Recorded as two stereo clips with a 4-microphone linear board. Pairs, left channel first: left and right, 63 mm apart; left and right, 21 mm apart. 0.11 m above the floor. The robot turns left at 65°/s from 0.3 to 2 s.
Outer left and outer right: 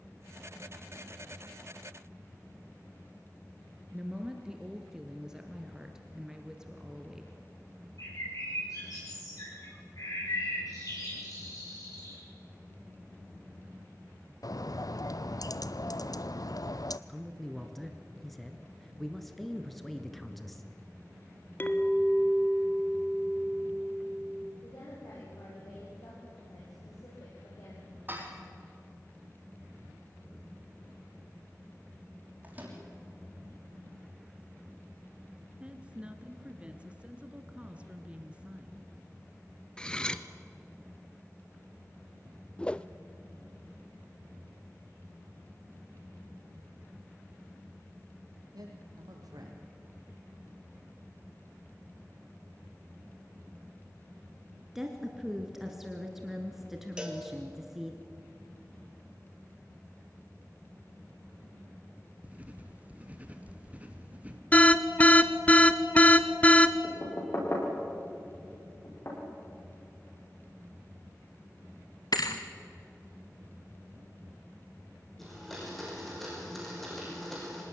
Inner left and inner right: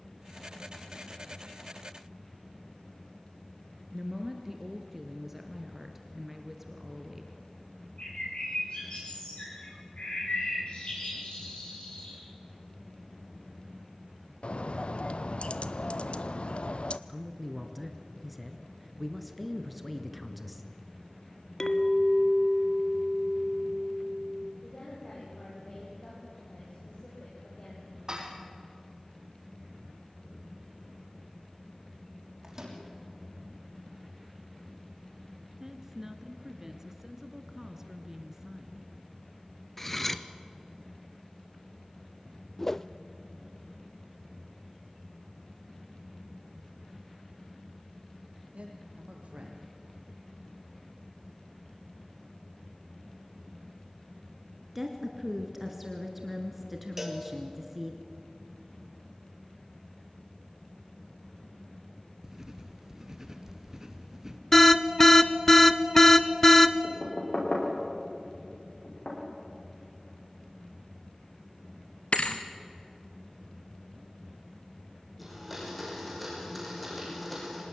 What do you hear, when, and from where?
3.9 s a woman speaking: 10° right (ahead or behind), 1.7 m
8.0 s a bird: 65° left (ahead or behind), 9 m
14.4 s a bird: 70° left (ahead or behind), 0.7 m
17.1 s a man speaking: 5° left (ahead or behind), 2.0 m
21.6 s a clink: 30° left (ahead or behind), 1.1 m
24.6 s a woman speaking: 65° left (ahead or behind), 6.5 m
28.1 s dishes clattering: 30° right (ahead or behind), 3.5 m
32.4 s a microwave: 25° right (ahead or behind), 5.5 m
35.6 s a woman speaking: 20° right (ahead or behind), 1.9 m
39.8 s cutlery clinking: 15° left (ahead or behind), 1.0 m
42.6 s a whoosh: 15° left (ahead or behind), 0.6 m
48.5 s a man speaking: 75° right (ahead or behind), 5 m
54.8 s a woman speaking: 5° right (ahead or behind), 1.9 m
57.0 s a cowbell: 15° right (ahead or behind), 3.5 m
62.2 s writing: 20° right (ahead or behind), 2 m
64.5 s an alarm: 20° left (ahead or behind), 1.1 m
66.8 s knocking: 45° left (ahead or behind), 7.5 m
72.1 s a thud: 75° left (ahead or behind), 1.9 m
75.2 s a blender: 5° left (ahead or behind), 6.5 m